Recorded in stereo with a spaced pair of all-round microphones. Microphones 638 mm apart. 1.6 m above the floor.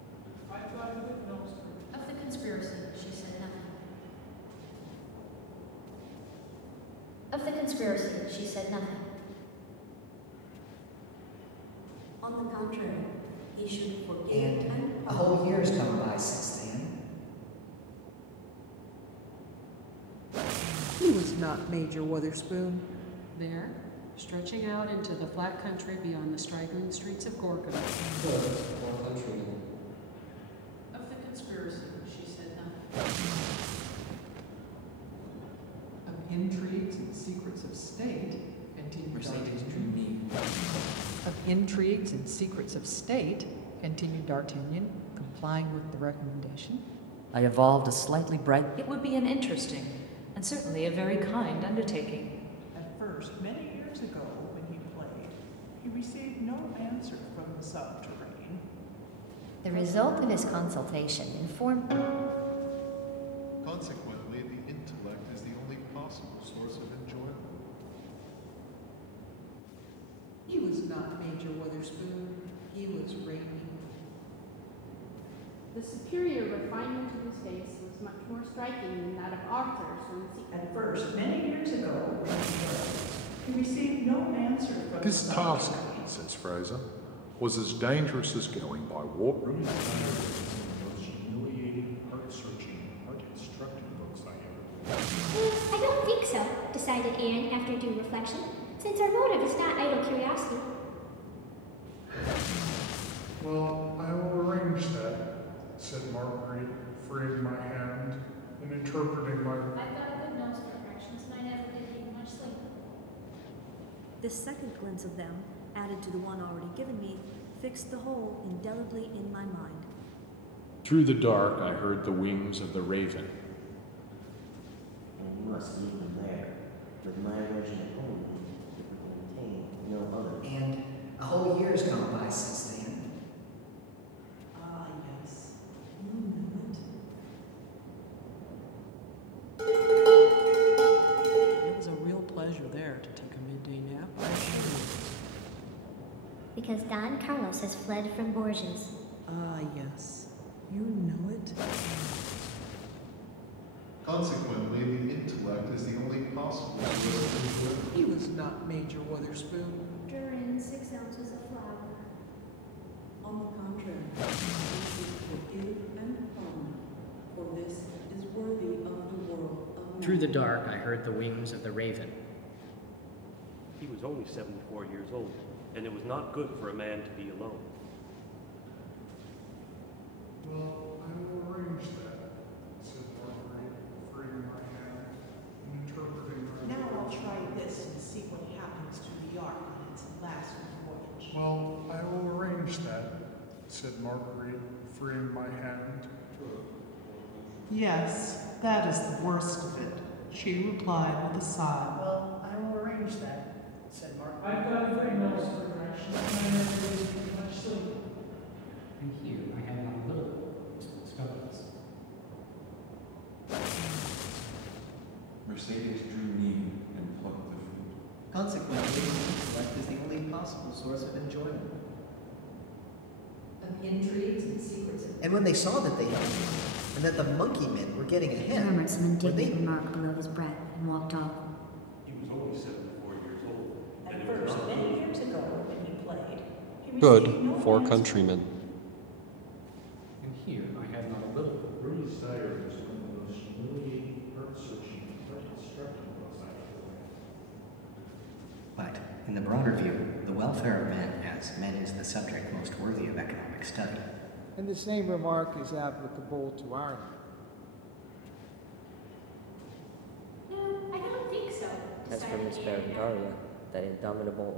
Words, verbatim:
I've got a good nose for it. Of the conspiracy, she said nothing. Of the conspiracy, she said nothing. On the contrary, he should forget. And a whole year's gone by since then. He was not Major Witherspoon. There, stretching out into the flat country beyond the straggling streets of Gorgon. More country. Of the conspiracy, she said nothing. Of intrigues and secrets of state, continued D'Artagnan. Of intrigues and secrets of state, continued D'Artagnan, complying with the recommendation. I evolved a slightly bright... It would be an interesting, and certainly a very kind undertaking. At first, many years ago, when he played, he received no answer from the subterranean. The result of his consultation informed... Consequently, the intellect is the only possible source of enjoyment. He was not Major Witherspoon. He was Raymond. The superior refinement of his face was much more striking than that of Arthur's when he... At first, many years ago, he received no answer from this the task, said Fraser, was as dangerous as going by warp room. The most humiliating, heart-searching, heart-instructing books I ever read. Mm, I don't think so, decided Anne after due reflection, since our motive is not idle curiosity. Well, I will arrange that, said Marguerite, freeing my hand and interpreting my... I've got a good nose for directions, and I never did need much sleep. This second glimpse of them, added to the one already given me, fixed the whole indelibly in my mind. Through the dark, I heard the wings of the raven. And you must leave them there, with my version of home, it would contain no other. And a whole year's gone by since then. Ah, yes. You knew it. It was a real pleasure there to take a midday nap. Because Don Carlos has fled from Borges. Ah, yes. You know it. Consequently, the intellect is the only possible source. He was not Major Witherspoon. During six ounces of flour. On the contrary, we should forgive and pardon, for this is worthy of the world of... Through the dark, I heard the wings of the raven. He was only seventy-four years old, and it was not good for a man to be alone. Well, I will arrange that, said Marguerite, freeing my hand and interpreting my... Now I'll try this and see what happens to the Ark on its last voyage. Well, I will arrange that, said Marguerite, freeing my hand. Yes, that is the worst of it, she replied with a sigh. Well, I will arrange that, said Marguerite. I've got a very nose for directions, and I never really need much sleep. And here I have my little discoveries. Mercedes drew near and plucked the fruit. Consequently, intellect is the only possible source of enjoyment. Of intrigues and secrets. Of and when they saw that they had, and that the monkey men were getting ahead, he murmured some indignant remark below his breath and walked off. He was only seventy-four years old. At first, many years ago, when he played, he good no for countrymen. And here I have not a little. Bernie's Diary is one of the most humiliating, heart-searching, heart-instructing books I ever read. But, in the broader view, the welfare of men as men is the subject most worthy of economic study. And the same remark is applicable to Ireland. No, I don't think so. As for Miss Berengaria, that indomitable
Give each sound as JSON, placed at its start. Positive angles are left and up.
{"t": 0.5, "sound": "a woman speaking", "side_deg": 45, "distance_m": 4.5}
{"t": 1.9, "sound": "a woman speaking", "side_deg": 80, "distance_m": 3.5}
{"t": 7.3, "sound": "a woman speaking", "side_deg": 70, "distance_m": 3.0}
{"t": 12.2, "sound": "a woman speaking", "side_deg": 40, "distance_m": 3.0}
{"t": 14.3, "sound": "a man speaking", "side_deg": 70, "distance_m": 4.0}
{"t": 21.0, "sound": "a woman speaking", "side_deg": -5, "distance_m": 0.5}
{"t": 23.4, "sound": "a woman speaking", "side_deg": -35, "distance_m": 1.0}
{"t": 28.2, "sound": "a man speaking", "side_deg": -15, "distance_m": 5.5}
{"t": 30.9, "sound": "a woman speaking", "side_deg": -45, "distance_m": 3.5}
{"t": 36.1, "sound": "a woman speaking", "side_deg": -40, "distance_m": 2.0}
{"t": 39.1, "sound": "a man speaking", "side_deg": 65, "distance_m": 1.3}
{"t": 41.2, "sound": "a woman speaking", "side_deg": -55, "distance_m": 0.7}
{"t": 47.3, "sound": "a man speaking", "side_deg": -45, "distance_m": 0.5}
{"t": 48.8, "sound": "a woman speaking", "side_deg": 0, "distance_m": 1.5}
{"t": 52.8, "sound": "a woman speaking", "side_deg": 40, "distance_m": 1.6}
{"t": 59.6, "sound": "a woman speaking", "side_deg": -50, "distance_m": 0.8}
{"t": 61.9, "sound": "a guitar", "side_deg": 45, "distance_m": 2.5}
{"t": 63.6, "sound": "a man speaking", "side_deg": 40, "distance_m": 1.1}
{"t": 70.5, "sound": "a woman speaking", "side_deg": 40, "distance_m": 3.5}
{"t": 75.7, "sound": "a woman speaking", "side_deg": 5, "distance_m": 1.1}
{"t": 80.5, "sound": "a woman speaking", "side_deg": -60, "distance_m": 5.5}
{"t": 85.0, "sound": "a man speaking", "side_deg": -5, "distance_m": 0.8}
{"t": 89.4, "sound": "a man speaking", "side_deg": 55, "distance_m": 2.0}
{"t": 95.3, "sound": "a woman speaking", "side_deg": -10, "distance_m": 1.9}
{"t": 102.0, "sound": "breathing", "side_deg": -35, "distance_m": 4.0}
{"t": 103.4, "sound": "a man speaking", "side_deg": 0, "distance_m": 4.0}
{"t": 109.7, "sound": "a woman speaking", "side_deg": -65, "distance_m": 5.5}
{"t": 114.2, "sound": "a woman speaking", "side_deg": -20, "distance_m": 0.7}
{"t": 120.8, "sound": "a man speaking", "side_deg": 10, "distance_m": 0.6}
{"t": 125.2, "sound": "a man speaking", "side_deg": -45, "distance_m": 1.3}
{"t": 130.4, "sound": "a man speaking", "side_deg": -25, "distance_m": 3.5}
{"t": 134.5, "sound": "a woman speaking", "side_deg": -55, "distance_m": 4.5}
{"t": 139.6, "sound": "dishes clattering", "side_deg": -5, "distance_m": 3.5}
{"t": 141.6, "sound": "a woman speaking", "side_deg": 40, "distance_m": 0.6}
{"t": 146.6, "sound": "a woman speaking", "side_deg": -5, "distance_m": 1.1}
{"t": 149.3, "sound": "a woman speaking", "side_deg": -15, "distance_m": 0.7}
{"t": 154.0, "sound": "a man speaking", "side_deg": -50, "distance_m": 3.5}
{"t": 157.9, "sound": "a woman speaking", "side_deg": -85, "distance_m": 1.2}
{"t": 160.1, "sound": "a woman speaking", "side_deg": 15, "distance_m": 2.5}
{"t": 163.2, "sound": "a woman speaking", "side_deg": 15, "distance_m": 3.0}
{"t": 170.0, "sound": "a man speaking", "side_deg": 20, "distance_m": 0.6}
{"t": 173.8, "sound": "a man speaking", "side_deg": 0, "distance_m": 0.9}
{"t": 180.4, "sound": "a man speaking", "side_deg": -25, "distance_m": 4.5}
{"t": 186.6, "sound": "a woman speaking", "side_deg": 45, "distance_m": 2.0}
{"t": 191.3, "sound": "a man speaking", "side_deg": 45, "distance_m": 1.2}
{"t": 196.4, "sound": "a man speaking", "side_deg": -10, "distance_m": 3.5}
{"t": 197.7, "sound": "a woman speaking", "side_deg": 35, "distance_m": 1.5}
{"t": 202.0, "sound": "a man speaking", "side_deg": -70, "distance_m": 3.0}
{"t": 204.4, "sound": "a woman speaking", "side_deg": -80, "distance_m": 5.5}
{"t": 209.0, "sound": "a man speaking", "side_deg": 75, "distance_m": 4.0}
{"t": 215.4, "sound": "a man speaking", "side_deg": -50, "distance_m": 1.4}
{"t": 218.3, "sound": "a man speaking", "side_deg": -40, "distance_m": 2.0}
{"t": 223.6, "sound": "a woman speaking", "side_deg": -65, "distance_m": 5.5}
{"t": 225.2, "sound": "a man speaking", "side_deg": 65, "distance_m": 1.2}
{"t": 228.5, "sound": "a woman speaking", "side_deg": 25, "distance_m": 0.9}
{"t": 232.1, "sound": "a man speaking", "side_deg": -50, "distance_m": 4.0}
{"t": 234.1, "sound": "a woman speaking", "side_deg": 70, "distance_m": 4.0}
{"t": 237.0, "sound": "a man speaking", "side_deg": -60, "distance_m": 0.5}
{"t": 240.2, "sound": "a man speaking", "side_deg": -75, "distance_m": 1.7}
{"t": 241.8, "sound": "a man speaking", "side_deg": -25, "distance_m": 5.0}
{"t": 248.8, "sound": "a man speaking", "side_deg": -40, "distance_m": 1.3}
{"t": 254.6, "sound": "a man speaking", "side_deg": -10, "distance_m": 0.6}
{"t": 260.5, "sound": "a woman speaking", "side_deg": -25, "distance_m": 4.0}
{"t": 262.1, "sound": "a man speaking", "side_deg": -80, "distance_m": 0.6}